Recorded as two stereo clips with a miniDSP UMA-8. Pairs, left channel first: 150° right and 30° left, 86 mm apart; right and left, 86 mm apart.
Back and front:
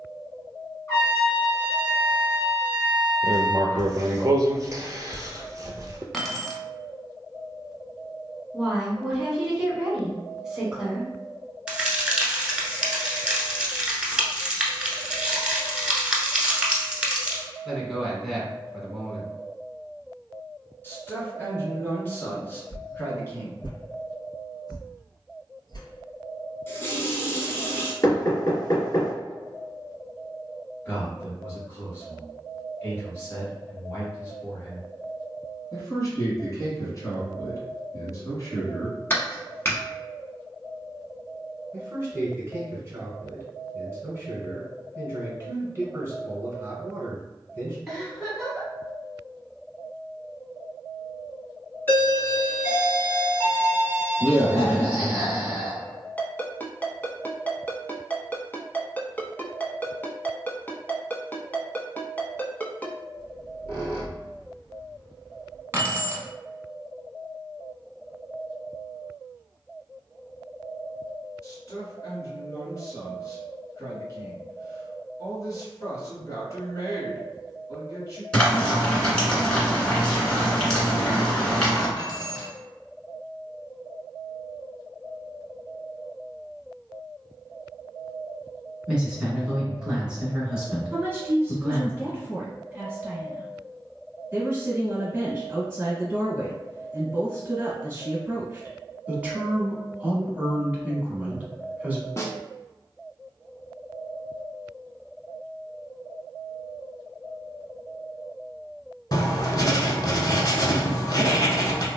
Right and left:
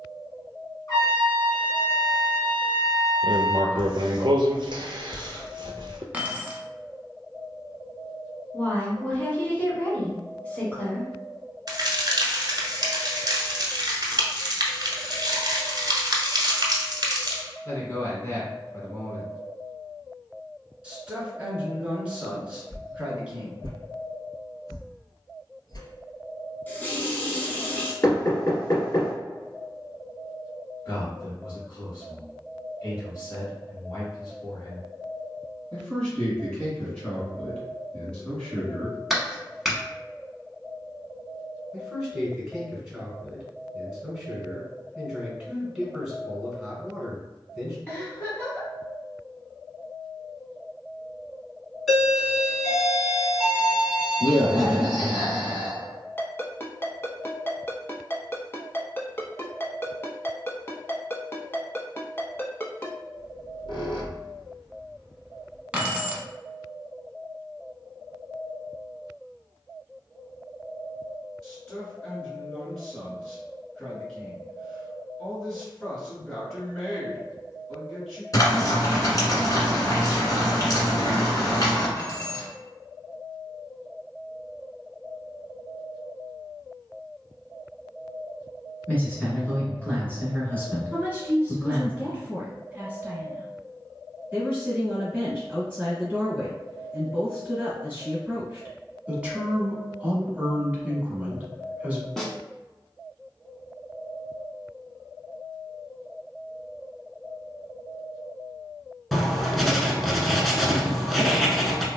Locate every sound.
0.9 s a trumpet: 100° right, 1.9 m
3.2 s writing: 80° left, 0.6 m
6.1 s keys jangling: 130° left, 0.7 m
8.5 s a woman speaking: 45° right, 1.1 m
11.7 s a crack: 105° left, 0.9 m
17.6 s a man speaking: 65° right, 1.3 m
20.8 s a man speaking: 165° left, 1.3 m
22.7 s a whoosh: 120° right, 0.7 m
26.7 s a running tap: 130° right, 0.8 m
28.0 s knocking: 125° right, 1.4 m
30.9 s a man speaking: 95° right, 1.5 m
35.7 s a man speaking: 160° right, 1.7 m
39.1 s a clap: straight behind, 0.9 m
41.7 s a man speaking: 5° left, 1.4 m
47.9 s a giggle: 70° right, 1.4 m
51.9 s a doorbell: straight behind, 1.8 m
56.2 s a ringtone: 105° right, 0.6 m
63.2 s a squeak: 95° right, 1.1 m
65.7 s keys jangling: 25° left, 0.7 m
71.4 s a man speaking: 155° right, 1.7 m
78.3 s frying: 80° right, 1.8 m
82.0 s keys jangling: 130° right, 1.5 m
88.9 s a woman speaking: 40° right, 1.8 m
90.9 s a woman speaking: 50° left, 1.3 m
94.3 s a woman speaking: 55° left, 1.4 m
99.1 s a man speaking: 55° left, 1.0 m
102.2 s a snare drum: 170° right, 0.7 m
109.1 s writing: straight behind, 0.6 m